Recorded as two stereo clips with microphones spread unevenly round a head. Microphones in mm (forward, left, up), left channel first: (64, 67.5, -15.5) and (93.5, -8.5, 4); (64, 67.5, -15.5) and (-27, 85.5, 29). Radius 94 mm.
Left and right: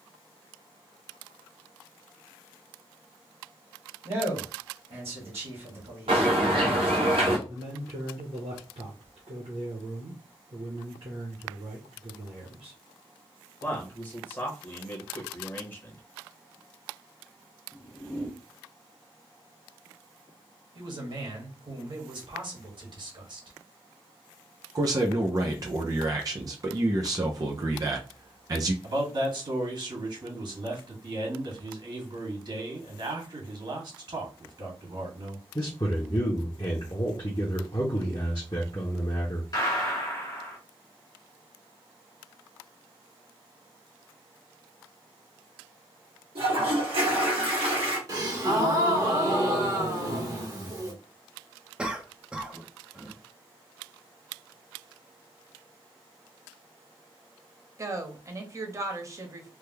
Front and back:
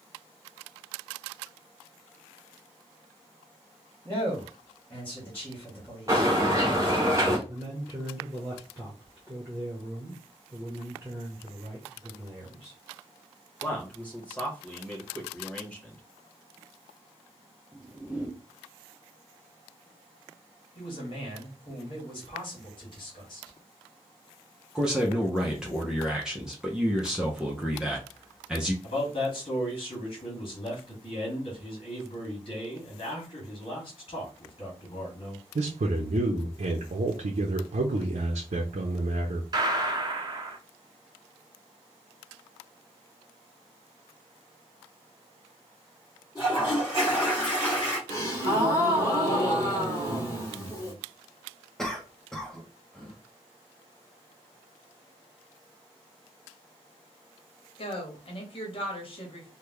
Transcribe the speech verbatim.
No, answered the chief of the police. The men turned to the left top to go to their room. The women turned to the right to go to theirs. Blount whistled softly and made a quick rearrangement. He was a man whom it was possible to disgust. Of course, I have no right to order your actions, but you yourself will agree that, as you... About that story, Sir Richmond was left at the end of his Avebury day and after his last talk with Doctor Martineau. This put a new and altogether ugly aspect on the matter. Go, and if your daughter should refuse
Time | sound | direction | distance
4.0 | a man speaking | 85° right | 1.6 m
6.1 | a bird | 115° right | 0.5 m
7.5 | a man speaking | 100° right | 0.9 m
13.6 | a man speaking | 50° left | 1.1 m
17.7 | a whoosh | 70° left | 0.9 m
20.8 | a man speaking | 40° right | 1.8 m
24.8 | a man speaking | 60° right | 0.6 m
28.8 | a man speaking | 40° right | 2.0 m
35.5 | a man speaking | 170° left | 0.6 m
39.5 | a gunshot | 110° left | 1.2 m
46.4 | a toilet flushing | 65° right | 1.5 m
48.1 | a gasp | 25° right | 1.3 m
51.8 | a cough | 20° left | 0.8 m
57.8 | a woman speaking | 15° right | 1.2 m